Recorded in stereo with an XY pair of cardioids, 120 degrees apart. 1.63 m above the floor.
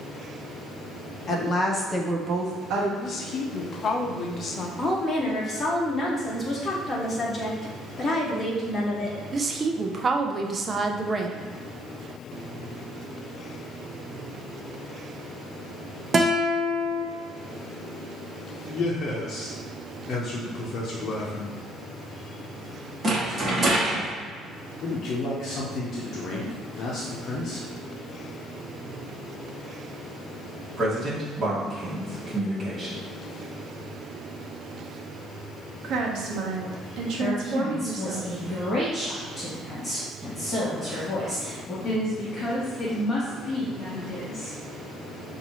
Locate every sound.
1.3 s a woman speaking: 40° left, 1.1 m; by 2.9 s 75° right, 1.0 m
3.0 s a woman speaking: 45° left, 0.7 m
4.8 s a woman speaking: 25° left, 1.2 m
9.3 s a woman speaking: 30° right, 0.6 m
16.1 s a guitar: 25° right, 1.1 m
18.7 s a man speaking: 45° left, 1.0 m
23.0 s a rattle: 30° right, 1.4 m
24.8 s a man speaking: 50° left, 0.9 m
30.8 s a man speaking: 20° right, 2 m
35.8 s a woman speaking: 65° right, 1.0 m
37.2 s a woman speaking: 25° left, 1.8 m
41.8 s a woman speaking: 30° left, 1.0 m